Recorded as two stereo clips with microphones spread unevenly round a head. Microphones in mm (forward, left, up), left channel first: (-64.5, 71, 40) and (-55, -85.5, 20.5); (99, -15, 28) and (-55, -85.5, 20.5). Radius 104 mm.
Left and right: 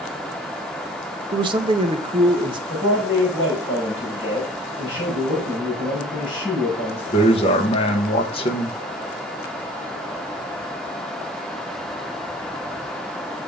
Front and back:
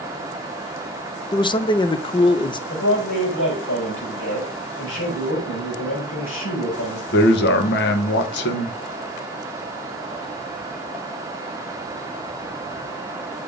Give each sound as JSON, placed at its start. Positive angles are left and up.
{"t": 1.3, "sound": "a man speaking", "azimuth_deg": -35, "distance_m": 0.6}
{"t": 2.7, "sound": "a man speaking", "azimuth_deg": 35, "distance_m": 5.0}
{"t": 7.1, "sound": "a man speaking", "azimuth_deg": 30, "distance_m": 1.0}